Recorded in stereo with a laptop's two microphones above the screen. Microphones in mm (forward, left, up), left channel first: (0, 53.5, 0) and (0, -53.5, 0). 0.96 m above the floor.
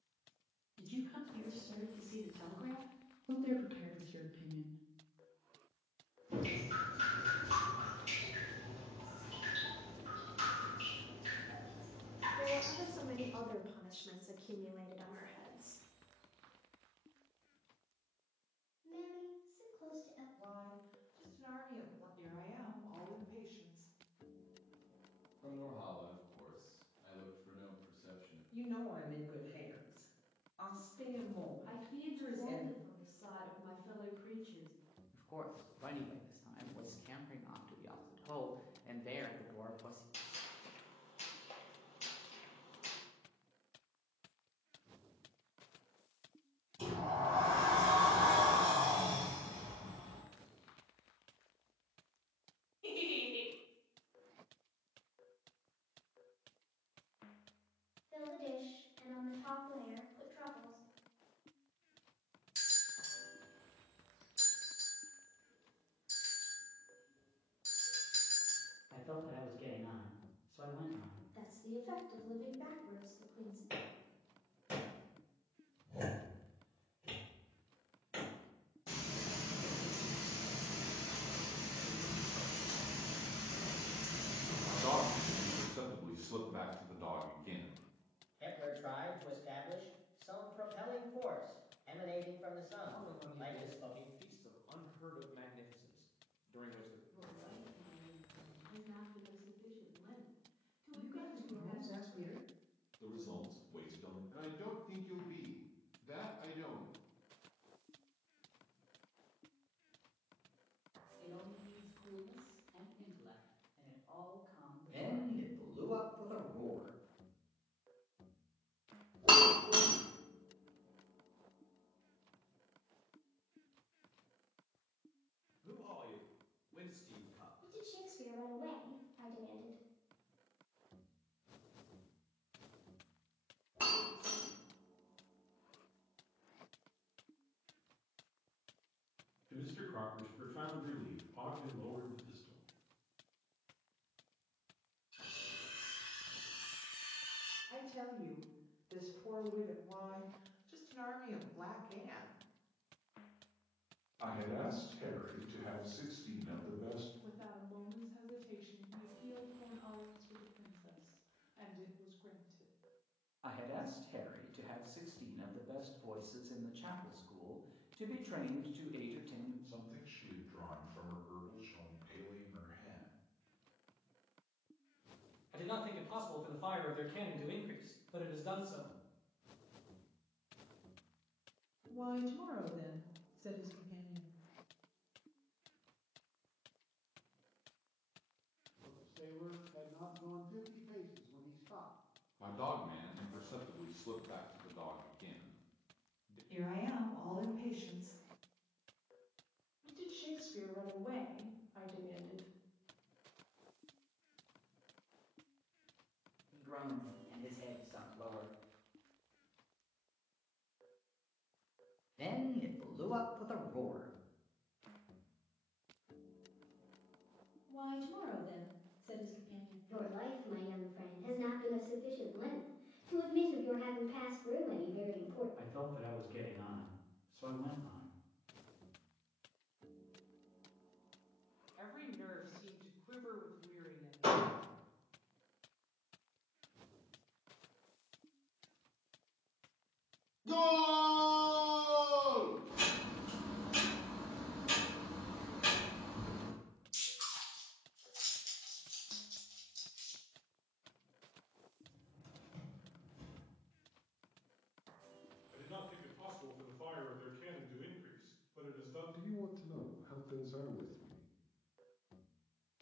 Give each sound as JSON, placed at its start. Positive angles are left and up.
{"t": 0.8, "sound": "a woman speaking", "side_deg": -65, "distance_m": 1.4}
{"t": 3.3, "sound": "a woman speaking", "side_deg": -65, "distance_m": 0.6}
{"t": 6.3, "sound": "dripping", "side_deg": -80, "distance_m": 0.7}
{"t": 12.4, "sound": "a woman speaking", "side_deg": -10, "distance_m": 0.5}
{"t": 18.8, "sound": "a woman speaking", "side_deg": 75, "distance_m": 1.7}
{"t": 20.3, "sound": "a woman speaking", "side_deg": -65, "distance_m": 1.5}
{"t": 22.2, "sound": "a woman speaking", "side_deg": 45, "distance_m": 1.2}
{"t": 25.4, "sound": "a man speaking", "side_deg": 45, "distance_m": 1.4}
{"t": 28.5, "sound": "a woman speaking", "side_deg": 75, "distance_m": 1.6}
{"t": 31.6, "sound": "a woman speaking", "side_deg": 60, "distance_m": 1.1}
{"t": 35.1, "sound": "a man speaking", "side_deg": 20, "distance_m": 0.6}
{"t": 40.1, "sound": "a gunshot", "side_deg": 80, "distance_m": 0.5}
{"t": 46.8, "sound": "a sliding door", "side_deg": -70, "distance_m": 1.8}
{"t": 52.8, "sound": "a giggle", "side_deg": 45, "distance_m": 1.0}
{"t": 58.1, "sound": "a woman speaking", "side_deg": 15, "distance_m": 1.4}
{"t": 62.5, "sound": "a bell", "side_deg": -30, "distance_m": 1.8}
{"t": 68.9, "sound": "a man speaking", "side_deg": 20, "distance_m": 0.8}
{"t": 71.3, "sound": "a woman speaking", "side_deg": 55, "distance_m": 1.3}
{"t": 73.7, "sound": "a clap", "side_deg": -15, "distance_m": 1.7}
{"t": 78.9, "sound": "frying", "side_deg": 60, "distance_m": 1.7}
{"t": 84.7, "sound": "a man speaking", "side_deg": -20, "distance_m": 0.6}
{"t": 88.4, "sound": "a man speaking", "side_deg": 15, "distance_m": 1.5}
{"t": 92.9, "sound": "a man speaking", "side_deg": 70, "distance_m": 0.6}
{"t": 97.1, "sound": "a woman speaking", "side_deg": -15, "distance_m": 1.9}
{"t": 100.9, "sound": "a man speaking", "side_deg": -35, "distance_m": 0.8}
{"t": 103.0, "sound": "a man speaking", "side_deg": 35, "distance_m": 0.8}
{"t": 104.3, "sound": "a man speaking", "side_deg": 25, "distance_m": 0.6}
{"t": 111.2, "sound": "a man speaking", "side_deg": -10, "distance_m": 1.3}
{"t": 114.9, "sound": "a man speaking", "side_deg": -80, "distance_m": 1.3}
{"t": 119.2, "sound": "breaking glass", "side_deg": -45, "distance_m": 0.6}
{"t": 125.6, "sound": "a man speaking", "side_deg": -5, "distance_m": 0.7}
{"t": 127.6, "sound": "a woman speaking", "side_deg": -70, "distance_m": 1.9}
{"t": 133.8, "sound": "breaking glass", "side_deg": -15, "distance_m": 0.9}
{"t": 139.5, "sound": "a man speaking", "side_deg": -5, "distance_m": 0.9}
{"t": 145.1, "sound": "cutlery clinking", "side_deg": 50, "distance_m": 0.7}
{"t": 147.7, "sound": "a woman speaking", "side_deg": -55, "distance_m": 1.2}
{"t": 149.8, "sound": "a woman speaking", "side_deg": 5, "distance_m": 1.0}
{"t": 154.2, "sound": "a man speaking", "side_deg": -55, "distance_m": 1.5}
{"t": 157.2, "sound": "a woman speaking", "side_deg": -35, "distance_m": 1.1}
{"t": 163.4, "sound": "a man speaking", "side_deg": -60, "distance_m": 0.6}
{"t": 169.6, "sound": "a man speaking", "side_deg": -20, "distance_m": 1.7}
{"t": 175.5, "sound": "a man speaking", "side_deg": 50, "distance_m": 1.2}
{"t": 181.9, "sound": "a woman speaking", "side_deg": -25, "distance_m": 0.6}
{"t": 188.8, "sound": "a man speaking", "side_deg": 35, "distance_m": 0.9}
{"t": 192.4, "sound": "a man speaking", "side_deg": 40, "distance_m": 0.5}
{"t": 196.5, "sound": "a woman speaking", "side_deg": 75, "distance_m": 1.6}
{"t": 199.8, "sound": "a woman speaking", "side_deg": -10, "distance_m": 1.9}
{"t": 206.5, "sound": "a man speaking", "side_deg": -15, "distance_m": 0.5}
{"t": 212.2, "sound": "a man speaking", "side_deg": 5, "distance_m": 0.6}
{"t": 217.7, "sound": "a woman speaking", "side_deg": 50, "distance_m": 1.0}
{"t": 219.9, "sound": "a woman speaking", "side_deg": 55, "distance_m": 1.4}
{"t": 225.6, "sound": "a man speaking", "side_deg": -25, "distance_m": 1.2}
{"t": 231.8, "sound": "a woman speaking", "side_deg": 50, "distance_m": 1.1}
{"t": 234.2, "sound": "a door slam", "side_deg": -70, "distance_m": 1.4}
{"t": 240.4, "sound": "a shout", "side_deg": -30, "distance_m": 1.7}
{"t": 242.7, "sound": "ticking", "side_deg": 10, "distance_m": 1.0}
{"t": 246.9, "sound": "chewing", "side_deg": -35, "distance_m": 0.9}
{"t": 251.8, "sound": "a cupboard door", "side_deg": -70, "distance_m": 1.0}
{"t": 255.5, "sound": "a man speaking", "side_deg": -20, "distance_m": 1.9}
{"t": 259.1, "sound": "a man speaking", "side_deg": 35, "distance_m": 0.5}